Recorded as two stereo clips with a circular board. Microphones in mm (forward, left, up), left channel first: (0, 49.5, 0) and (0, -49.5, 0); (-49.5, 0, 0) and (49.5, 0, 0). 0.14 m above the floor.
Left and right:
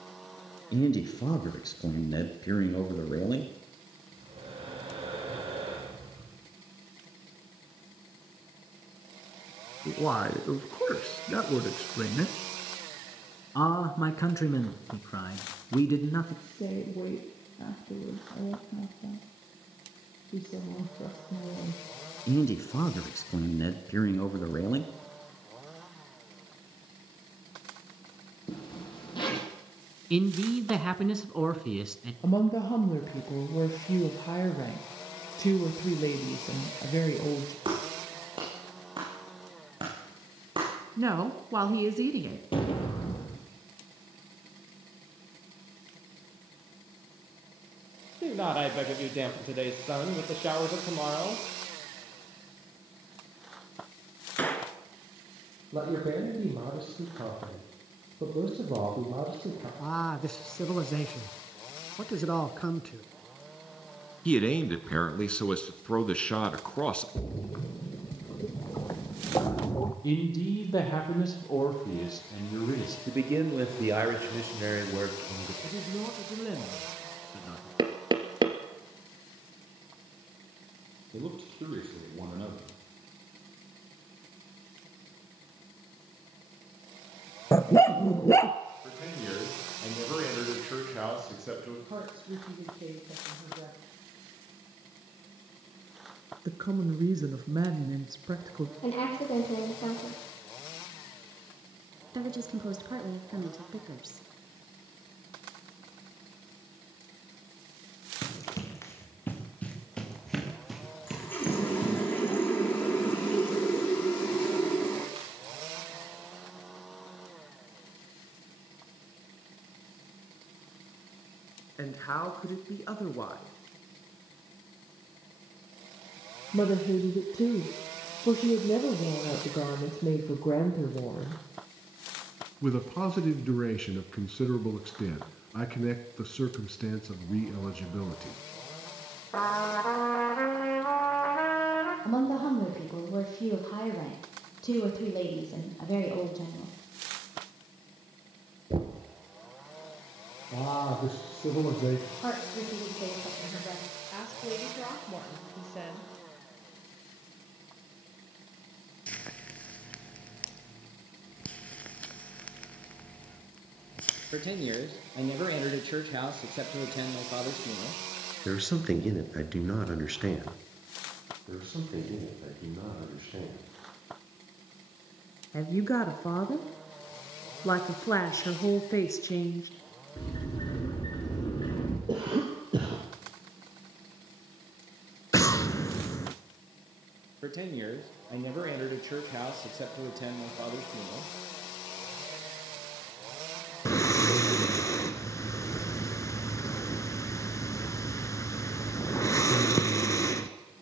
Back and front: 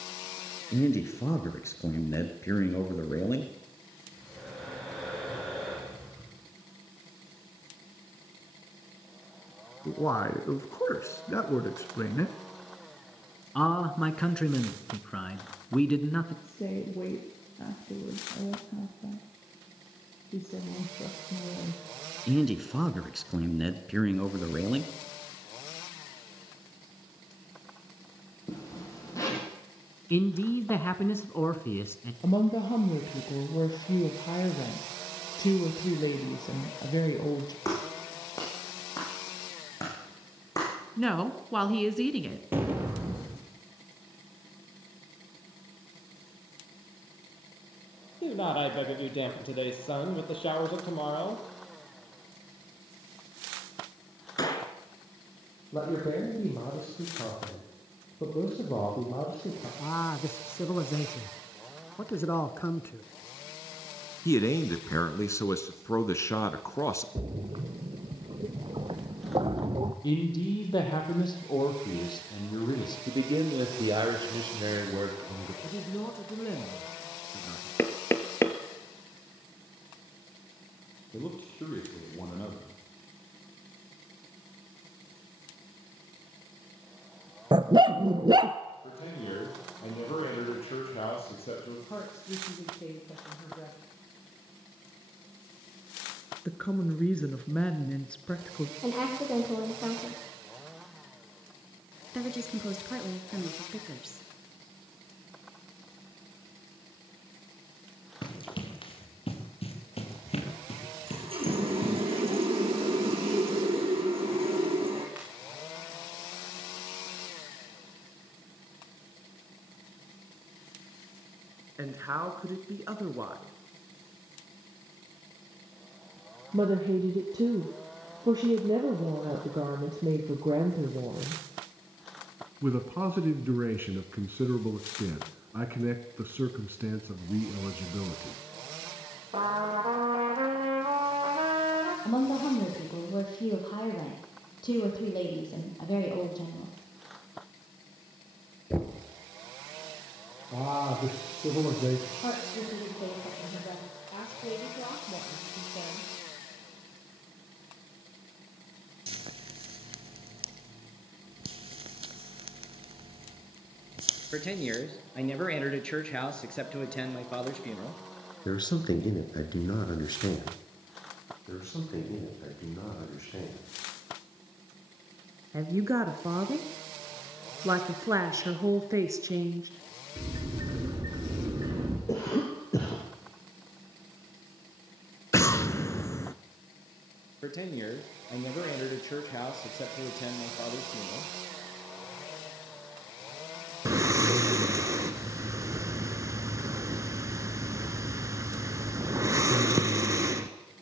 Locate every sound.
0.7 s a man speaking: 125° left, 2.5 m
4.1 s breathing: 95° right, 9.5 m
9.8 s a man speaking: 160° left, 1.3 m
13.6 s a man speaking: 105° left, 1.6 m
16.4 s a woman speaking: 120° left, 2.5 m
22.3 s a man speaking: 85° left, 1.4 m
28.5 s a zipper: 125° left, 5.5 m
30.1 s a man speaking: 165° right, 1.2 m
32.2 s a woman speaking: 140° left, 3 m
37.6 s a clap: 125° right, 8.5 m
41.0 s a woman speaking: 95° right, 1.6 m
42.5 s an explosion: 65° left, 3 m
48.2 s a man speaking: 160° right, 3 m
54.4 s a gunshot: 155° left, 2 m
55.7 s a man speaking: 120° right, 5.5 m
59.8 s a man speaking: 165° left, 1.1 m
64.2 s a man speaking: 160° left, 1.2 m
67.2 s a splash: 35° left, 1.8 m
70.0 s a man speaking: 140° left, 4.5 m
73.1 s a man speaking: 30° right, 3 m
75.6 s a man speaking: 175° right, 1.8 m
77.8 s knocking: 120° right, 1.8 m
81.1 s a man speaking: 110° right, 4 m
87.5 s a dog barking: 35° left, 1.0 m
88.8 s a man speaking: 175° right, 7.5 m
91.9 s a woman speaking: 115° right, 5 m
96.5 s a woman speaking: 105° right, 1.5 m
98.8 s a woman speaking: 90° left, 6 m
102.1 s a woman speaking: 80° right, 2 m
108.2 s running footsteps: 140° left, 4 m; by 111.9 s 170° right, 6.5 m
111.1 s a running tap: 20° left, 5 m
115.2 s a ringtone: 75° right, 7.5 m
121.8 s a man speaking: 45° left, 2 m
126.5 s a woman speaking: 45° left, 2.5 m
132.6 s a man speaking: 15° left, 1.4 m
139.3 s a trumpet: 20° left, 3 m
142.1 s a woman speaking: 140° left, 5.5 m
148.7 s knocking: 105° right, 2 m
150.5 s a man speaking: 80° left, 5 m
152.2 s a woman speaking: 165° left, 6.5 m
154.1 s a woman speaking: 175° left, 3.5 m
159.1 s frying: 15° left, 0.5 m
164.3 s a man speaking: 100° right, 2 m
168.4 s a man speaking: straight behind, 2 m
171.5 s a man speaking: 120° right, 9 m
175.5 s a woman speaking: 45° left, 1.9 m
180.2 s a sliding door: 50° left, 8 m
182.1 s a cough: 125° right, 3.5 m
185.3 s an explosion: 135° left, 0.6 m
187.4 s a man speaking: 135° right, 2.5 m
193.8 s snoring: 45° left, 1.1 m